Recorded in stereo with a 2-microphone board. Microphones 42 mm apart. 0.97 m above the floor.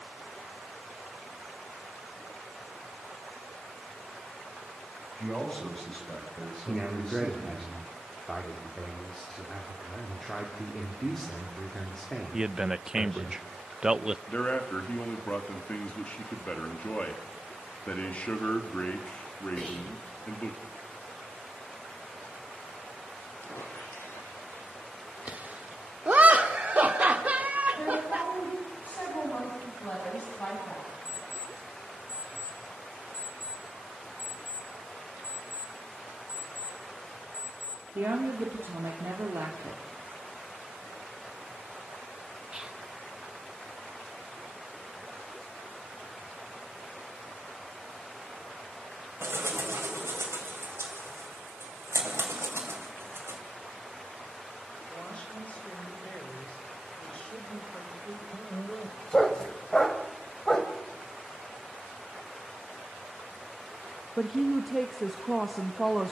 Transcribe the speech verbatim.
We also suspect that King Andrew Grey had fighting things to Africa and tried to induce them to return to Spain. He had been at Cambridge, dealt with. Thereafter, he only brought them things which he could better enjoy. That is, sugar, grapes, raisins, and booty. Several months of letters like that. The Army of the Potomac never lacked it. But he who takes his cross and follows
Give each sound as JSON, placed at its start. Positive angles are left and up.
{"t": 5.2, "sound": "a man speaking", "side_deg": 10, "distance_m": 6.0}
{"t": 6.7, "sound": "a man speaking", "side_deg": 5, "distance_m": 3.0}
{"t": 12.3, "sound": "a man speaking", "side_deg": -15, "distance_m": 0.5}
{"t": 14.3, "sound": "a man speaking", "side_deg": 35, "distance_m": 2.5}
{"t": 19.6, "sound": "whispering", "side_deg": 20, "distance_m": 3.5}
{"t": 23.4, "sound": "a squeak", "side_deg": 80, "distance_m": 5.0}
{"t": 25.3, "sound": "laughter", "side_deg": -40, "distance_m": 2.5}
{"t": 27.8, "sound": "a woman speaking", "side_deg": 35, "distance_m": 9.5}
{"t": 31.1, "sound": "an alarm clock", "side_deg": -60, "distance_m": 2.5}
{"t": 38.0, "sound": "a woman speaking", "side_deg": -65, "distance_m": 2.0}
{"t": 42.5, "sound": "whispering", "side_deg": -25, "distance_m": 0.8}
{"t": 49.2, "sound": "a bird", "side_deg": -85, "distance_m": 4.0}
{"t": 54.9, "sound": "a woman speaking", "side_deg": 25, "distance_m": 5.0}
{"t": 58.3, "sound": "a dog barking", "side_deg": 15, "distance_m": 1.9}
{"t": 64.2, "sound": "a woman speaking", "side_deg": 0, "distance_m": 1.2}